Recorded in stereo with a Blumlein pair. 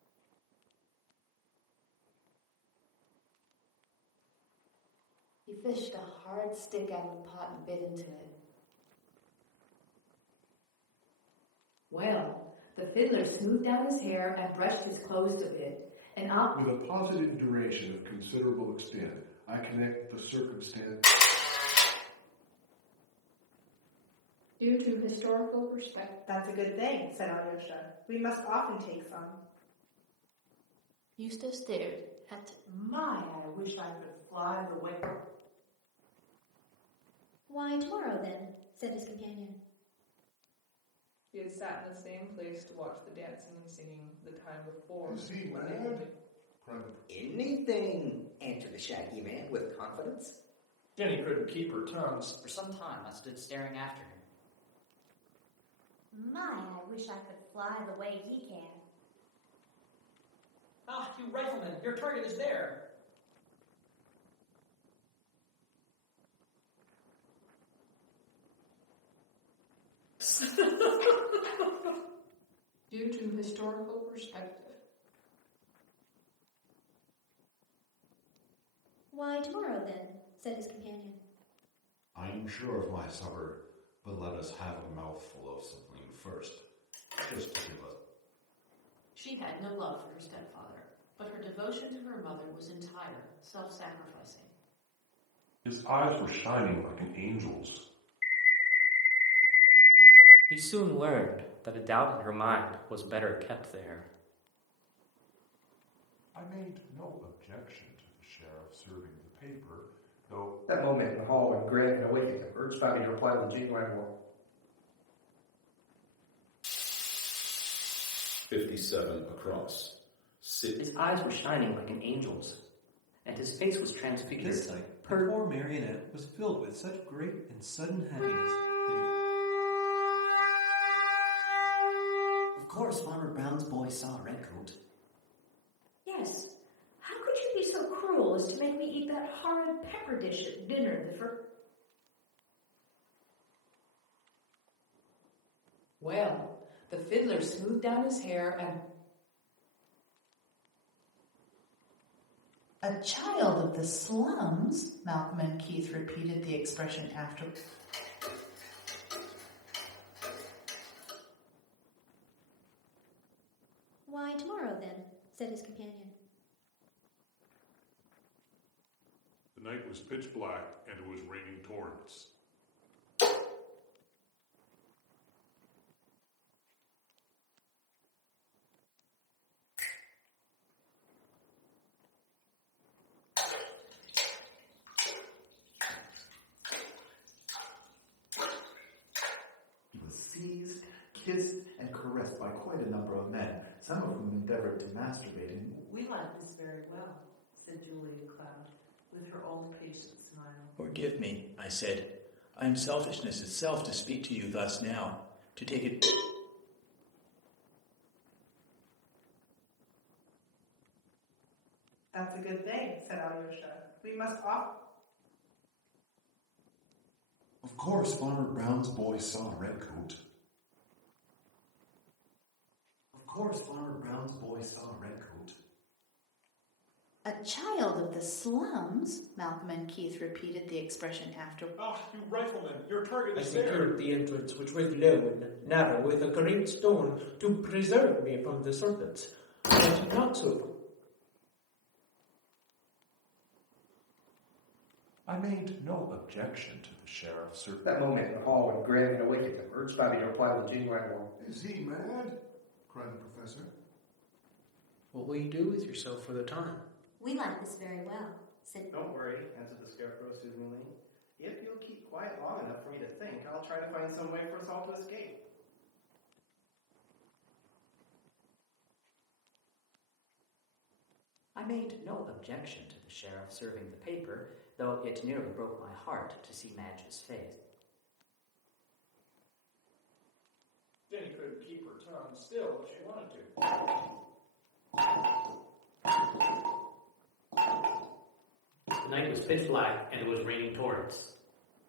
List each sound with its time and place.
5.5 s a woman speaking: 30° left, 0.8 m
11.9 s a woman speaking: 65° left, 0.7 m
16.5 s a man speaking: 55° right, 0.6 m
21.0 s a camera shutter: 40° left, 0.8 m
24.6 s a woman speaking: 65° right, 0.6 m
26.3 s a woman speaking: 50° left, 0.7 m
31.2 s a woman speaking: 25° right, 0.5 m
32.7 s a woman speaking: 65° left, 0.8 m
35.0 s tapping: 30° left, 0.9 m
37.5 s a woman speaking: 45° left, 0.8 m
41.3 s a woman speaking: 35° left, 0.8 m
45.0 s a man speaking: 40° left, 0.9 m
47.1 s a man speaking: 45° left, 0.6 m
51.0 s a man speaking: 45° left, 0.8 m
52.4 s a man speaking: 25° left, 0.7 m
56.1 s a woman speaking: 45° right, 0.6 m
60.9 s a man speaking: 35° left, 0.8 m
70.2 s a giggle: 55° left, 0.6 m
72.9 s a woman speaking: 25° left, 0.9 m
79.1 s a woman speaking: 25° left, 0.8 m
82.2 s a man speaking: 30° left, 1.0 m
86.9 s crushing: 70° left, 0.8 m
89.2 s a woman speaking: 55° left, 0.8 m
95.7 s a man speaking: 40° right, 0.6 m
98.2 s a bird: 15° left, 0.8 m
100.5 s a man speaking: 15° right, 0.5 m
106.3 s a man speaking: 30° left, 1.0 m
110.7 s a man speaking: 70° left, 0.7 m
116.6 s frying: 45° left, 0.7 m
118.5 s a man speaking: 45° left, 0.7 m
120.8 s a man speaking: 55° left, 0.5 m
124.3 s a man speaking: 15° right, 0.6 m
128.2 s a flute: 55° left, 0.5 m
132.6 s a man speaking: 20° left, 0.8 m
136.1 s a woman speaking: 55° left, 0.7 m
146.0 s a woman speaking: 30° left, 0.8 m
152.8 s a woman speaking: 30° left, 1.0 m
157.6 s ticking: 25° left, 0.9 m
164.1 s a woman speaking: 15° left, 0.5 m
169.6 s a man speaking: 25° left, 0.6 m
173.2 s a splash: 50° left, 0.6 m
179.8 s a finger snap: 60° left, 0.9 m
183.4 s a splash: 65° left, 0.7 m
189.9 s a man speaking: 60° left, 0.7 m
195.9 s a woman speaking: 65° left, 0.7 m
200.8 s a man speaking: 10° left, 0.5 m
206.0 s a cowbell: 40° left, 0.9 m
212.1 s a woman speaking: 50° left, 0.9 m
217.6 s a man speaking: 5° right, 0.6 m
223.1 s a man speaking: 55° left, 0.9 m
227.2 s a woman speaking: 20° left, 0.5 m
231.8 s a man speaking: 50° left, 0.7 m
233.4 s a woman speaking: 35° left, 0.8 m
239.6 s tearing paper: 70° left, 0.7 m
245.3 s a man speaking: 40° right, 0.5 m
247.8 s a man speaking: 65° left, 0.6 m
251.4 s a man speaking: 30° left, 1.0 m
255.1 s a man speaking: 10° left, 0.6 m
257.2 s a woman speaking: 20° left, 0.9 m
258.9 s a man speaking: 60° left, 0.7 m
271.6 s a man speaking: 30° left, 0.7 m
281.1 s a man speaking: 35° left, 0.8 m
283.6 s knocking: 55° right, 0.6 m
289.0 s a man speaking: 55° left, 0.7 m